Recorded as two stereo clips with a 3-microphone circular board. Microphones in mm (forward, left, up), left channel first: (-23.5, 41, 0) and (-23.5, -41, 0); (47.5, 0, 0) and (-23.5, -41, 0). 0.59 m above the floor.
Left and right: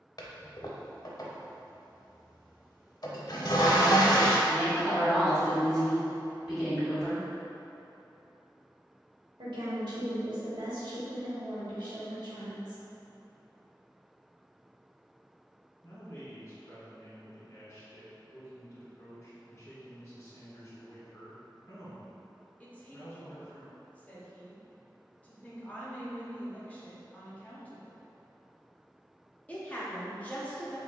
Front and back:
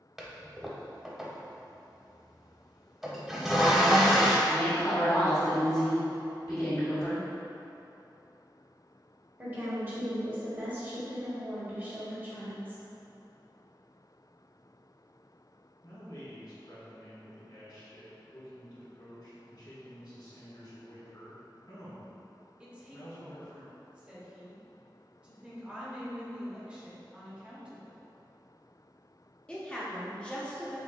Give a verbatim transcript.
"I ain't clever at all, Susan," began Grover. "Her gown, too, is the best she could have worn to show her charms." Melody was proudly handling the ash stick, looking into the coach and shaking Missus Sanders away for her. "No. It's hateful," Rutherford said he, "to think I may win the election on account of it." "It happened just as I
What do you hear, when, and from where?
0.2 s a toilet flushing: 125° left, 0.7 m
4.5 s a woman speaking: 10° right, 1.8 m
9.4 s a woman speaking: 90° right, 1.2 m
15.8 s a man speaking: 40° left, 1.6 m
22.6 s a woman speaking: 145° left, 0.9 m
29.5 s a woman speaking: 75° left, 0.8 m